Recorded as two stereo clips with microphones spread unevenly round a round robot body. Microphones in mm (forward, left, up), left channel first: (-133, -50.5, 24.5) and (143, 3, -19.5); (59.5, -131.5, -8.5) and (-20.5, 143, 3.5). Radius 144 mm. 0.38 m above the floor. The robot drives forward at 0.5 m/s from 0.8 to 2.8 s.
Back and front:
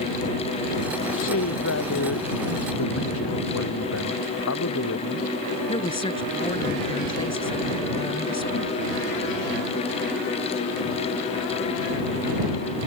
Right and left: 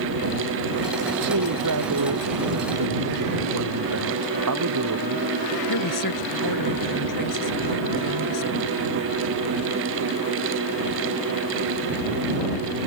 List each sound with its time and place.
1.1 s a man speaking: 140° left; by 5.3 s 145° left
5.7 s a woman speaking: 95° right